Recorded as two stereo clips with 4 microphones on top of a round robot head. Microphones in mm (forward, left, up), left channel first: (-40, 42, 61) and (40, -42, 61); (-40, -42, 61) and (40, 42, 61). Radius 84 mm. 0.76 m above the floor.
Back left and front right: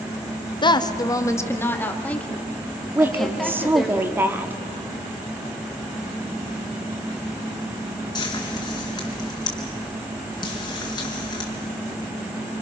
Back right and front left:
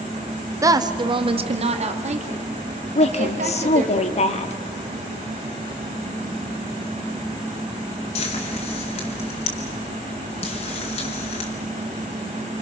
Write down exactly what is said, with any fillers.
Thus, the Romans could not outfight you. Wicked, so very bad.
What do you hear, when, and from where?
0.6 s a woman speaking: 100° left, 1.5 m; by 4.0 s 45° left, 4.5 m
3.0 s a woman speaking: 120° right, 1.8 m
8.2 s frying: 170° right, 3.5 m